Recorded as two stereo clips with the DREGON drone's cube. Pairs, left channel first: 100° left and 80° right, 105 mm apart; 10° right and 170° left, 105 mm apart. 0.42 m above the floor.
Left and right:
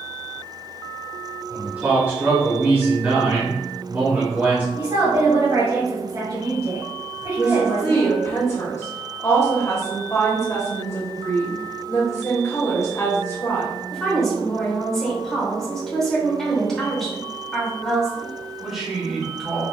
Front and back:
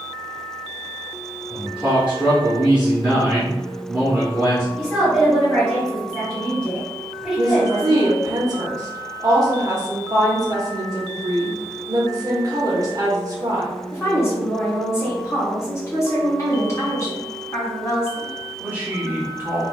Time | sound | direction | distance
1.5 | a man speaking | 120° right | 1.0 m
4.8 | a woman speaking | 110° right | 1.6 m
7.4 | a woman speaking | 140° left | 1.0 m
13.9 | a woman speaking | 20° left | 1.0 m
18.6 | a man speaking | 160° right | 0.8 m